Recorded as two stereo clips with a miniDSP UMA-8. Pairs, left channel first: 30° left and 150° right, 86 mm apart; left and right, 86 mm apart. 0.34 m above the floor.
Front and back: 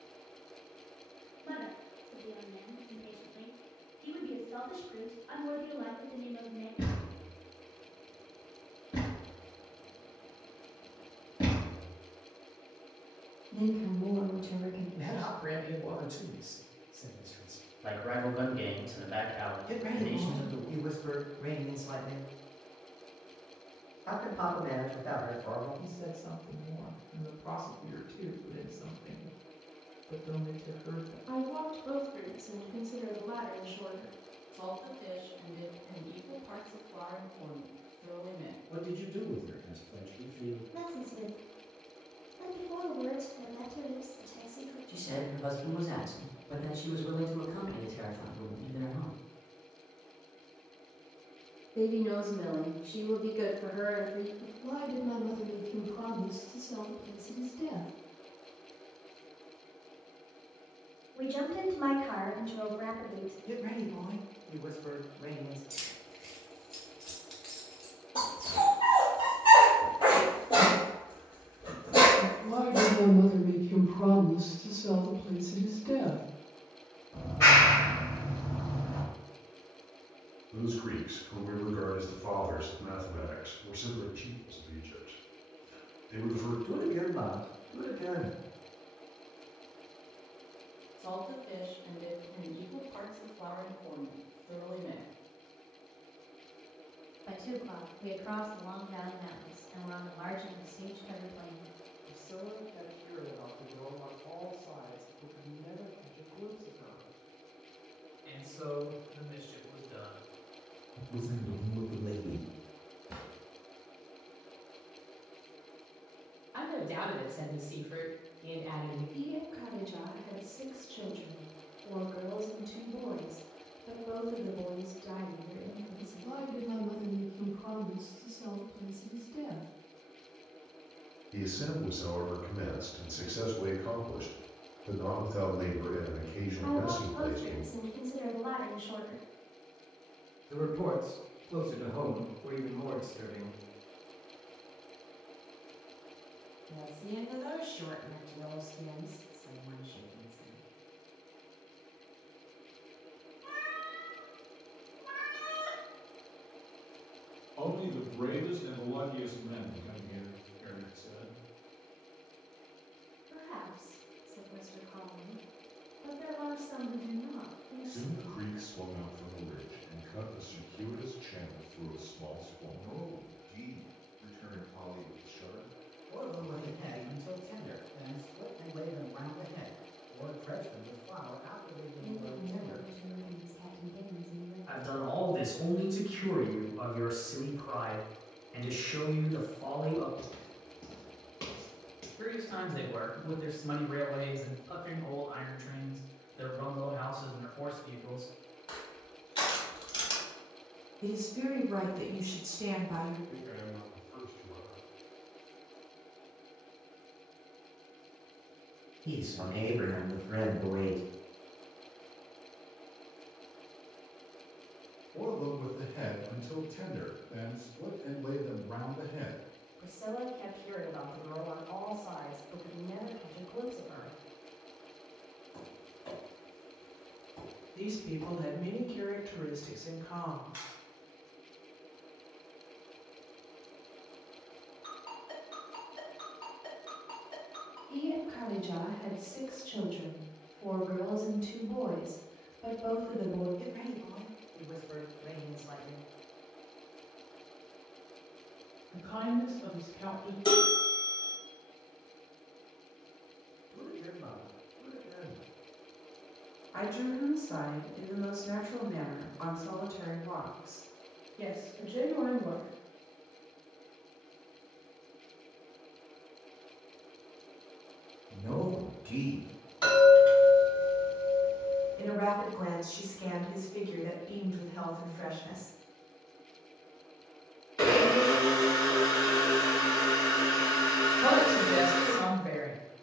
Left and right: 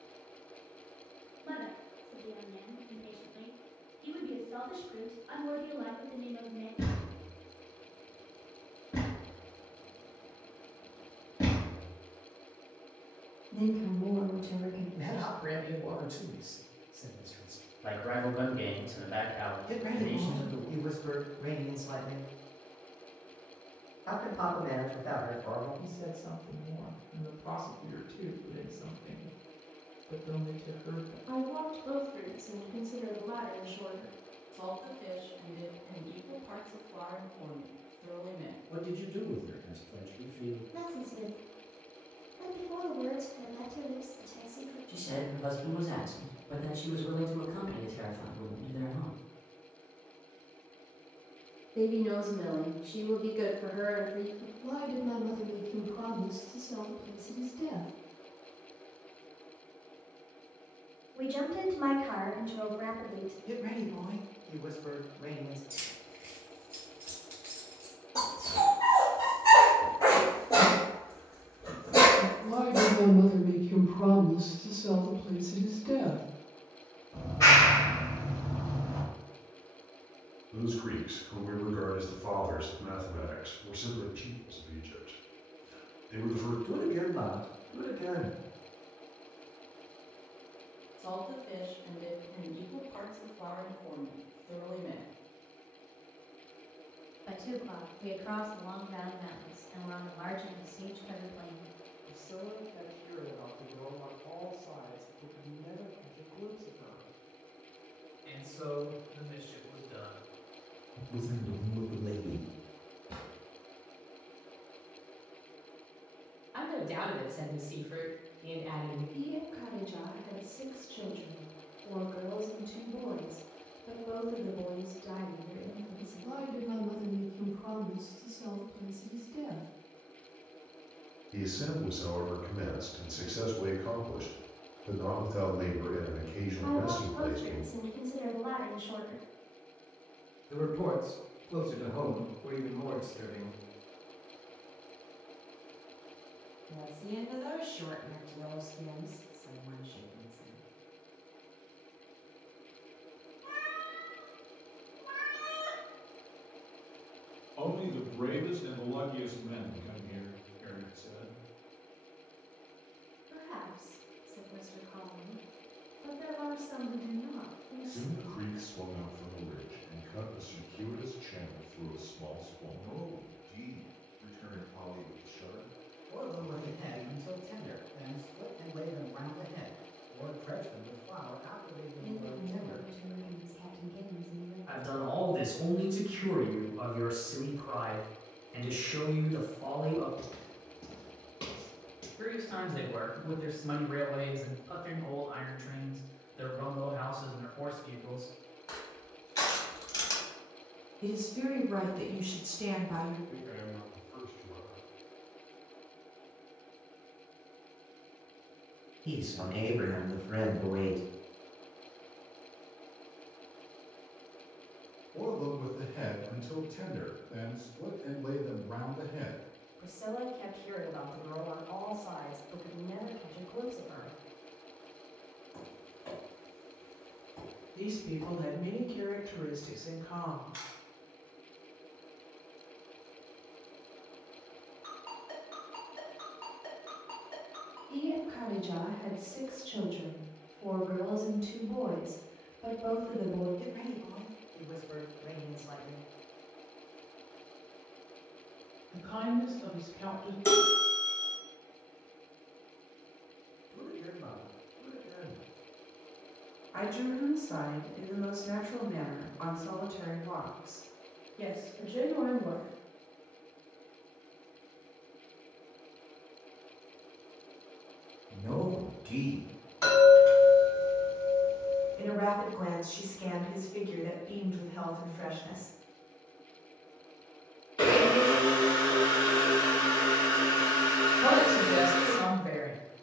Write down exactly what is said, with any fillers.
Mother, said the young man, impatiently, he would be a selfish brute, unworthy alike with the name of man. Then come more, whichever can be. That hot brandy and water too, you see, said Mistress. Like rifle gun games in a back alley. Get ready, boy, he whispered, reining in slightly. How could Papa manage without her, Gargle? He said something more, and the prosecutor too put in something, but only to hurt them. I walked both routes and would consider the latter the shorter. Salt the fish and dip in equal parts of flour and corn, thoroughly mixed. What did you do with her? asked Fledgeby, feeling. Nothing, Smith. I gave all the word and left her loose in Tennessee for. She said her husband was absent, but that she was willing to accompany the terrified woman to their home. Baby knows Millie. She will be good for her and for you. Why did my mother make him promise to sell the place at his death? We jumped into my car and drove rapidly to... Get ready, boy, he whispered, reining in. Why did my mother make him promise to sell the place at his death? Those Greeks, whom we regard as the fathers of mathematics, were simply peoples of Egypt. They were the first... Do it again, Ma. Do it again. Salt the fish and dip in equal parts of flour and corn, thoroughly mixed. By two o'clock, we had crossed the long round mountains and were on the margin of the sage-covered plain. Priscilla kept hearing about the girl on all sides, but could never catch a glimpse of her. And so the mischief was done. Was in the room of the lady. I've no doubt of it, said Miss Seaford, and added, E F Kadija had six children, four girls and two boys, but both of the boys died in their infancy. Why did my mother make him promise to sell the place at his death? The ascent was, however, commenced and successfully accomplished, but not without labor and an occasional resting place. I walked both routes and consider the latter the shorter. The reports, closer to home, were even more disturbing. That's the end of those short-necked yellow skins, said one shaking his head. Only the bravest and the luckiest men come here, Harriet said. Perhaps, said Mister calmly, but there are some who do not. Soon the creek swung out from the ridge and cut a circuitous channel through a small swamp. Oh, indeed, returned Polly with a shudder. Boil them like an egg until tender, then split and lay them round the head, or dredge them with flour after they've been boiled tender. I've done all this only to cure you of your silly pride, and to show you the folly of... Curious times they were, with their smutty railways and puffing old iron trains, their bungalow houses and their horse vehicles. It is very right that you should stand by your... I think I am not the first to ever. Peace on Abraham, the friend, await. Boil them with the head until tender, then split and lay them round the head. Priscilla kept hearing about the girl on all sides, but could never catch a glimpse of her. These people had many characteristics in common. E F Kadija had six children, four girls and two boys, but both of the boys... Get ready, boy, he whispered, reining in slightly. The kindness of his captive... Do it again, Ma. Do it again. I drew him aside in the most natural manner on solitary walks. Yes, a genuine look. No, indeed. In a rapid glance, she scanned his figure that beamed with health and freshness. But suggests some variant.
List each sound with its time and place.
1.4 s a woman speaking: 15° right, 1.4 m
6.8 s a thud: 40° left, 1.2 m
13.5 s a woman speaking: 40° left, 1.7 m
14.9 s a man speaking: 85° left, 1.4 m
17.8 s a man speaking: 125° left, 1.1 m
19.7 s a man speaking: 95° left, 1.9 m
24.1 s a man speaking: 80° left, 1.8 m
25.8 s a woman speaking: 95° left, 1.8 m
31.3 s a woman speaking: 60° right, 1.2 m
34.5 s a woman speaking: 110° right, 1.0 m
38.7 s a man speaking: 80° left, 1.7 m
40.7 s a woman speaking: 35° left, 1.9 m
44.9 s a man speaking: 55° left, 1.3 m
51.8 s a woman speaking: 15° right, 0.9 m
54.4 s a woman speaking: 60° left, 1.8 m
61.1 s a woman speaking: 25° right, 1.4 m
63.5 s a man speaking: 5° left, 0.9 m
65.7 s keys jangling: 55° right, 0.8 m
68.2 s a dog barking: 50° left, 1.6 m
72.2 s a woman speaking: 35° left, 1.2 m
77.1 s a clap: 70° left, 1.1 m
80.5 s a man speaking: 130° right, 1.1 m
86.6 s a man speaking: 45° left, 1.9 m
91.0 s a woman speaking: 40° left, 1.2 m
97.3 s a woman speaking: 40° left, 1.9 m
102.0 s a woman speaking: 100° left, 1.5 m
108.2 s a man speaking: 150° left, 1.4 m
111.0 s a man speaking: 155° right, 0.9 m
113.1 s a drawer: 80° right, 0.6 m
116.5 s a man speaking: 155° right, 1.0 m
119.1 s a woman speaking: 125° left, 0.9 m
126.0 s a woman speaking: 40° left, 1.9 m
131.3 s a man speaking: 160° right, 1.0 m
136.6 s a woman speaking: 80° left, 1.9 m
140.5 s a man speaking: 45° left, 1.7 m
146.7 s a woman speaking: 15° right, 1.7 m
153.4 s a cat meowing: 100° left, 0.7 m
157.6 s a man speaking: 40° left, 1.1 m
163.3 s a woman speaking: 25° right, 1.0 m
167.8 s a man speaking: 55° left, 1.6 m
172.7 s a man speaking: 75° left, 1.7 m
176.1 s a man speaking: 45° left, 2.0 m
182.0 s a woman speaking: 160° right, 1.5 m
184.7 s a man speaking: 70° right, 1.4 m
190.2 s footsteps: 30° left, 1.3 m; by 192.1 s 105° left, 1.4 m
192.2 s a man speaking: 15° left, 1.5 m
198.7 s crushing: 50° left, 0.6 m
201.0 s a woman speaking: 150° right, 1.1 m
203.3 s a man speaking: 40° left, 2.0 m
209.1 s a man speaking: 160° right, 1.1 m
215.1 s a man speaking: 45° left, 0.8 m
219.8 s a woman speaking: 60° left, 1.8 m
225.5 s tapping: 35° left, 1.9 m
227.8 s a woman speaking: 95° left, 1.7 m
230.5 s a camera shutter: 110° right, 1.0 m
234.8 s a ringtone: 35° left, 1.3 m
237.9 s a woman speaking: 35° right, 1.5 m
243.6 s a man speaking: 110° left, 0.9 m
248.9 s a woman speaking: straight ahead, 1.2 m
250.4 s a bell: 40° left, 0.6 m
253.7 s a man speaking: 45° left, 2.0 m
256.7 s a woman speaking: 60° left, 1.1 m
261.4 s a woman speaking: 145° left, 1.1 m
268.3 s a man speaking: 135° right, 0.9 m
269.8 s a chime: 40° left, 1.9 m
272.0 s a woman speaking: 25° left, 1.4 m
277.8 s a blender: 70° left, 1.5 m
281.2 s a woman speaking: 85° left, 1.1 m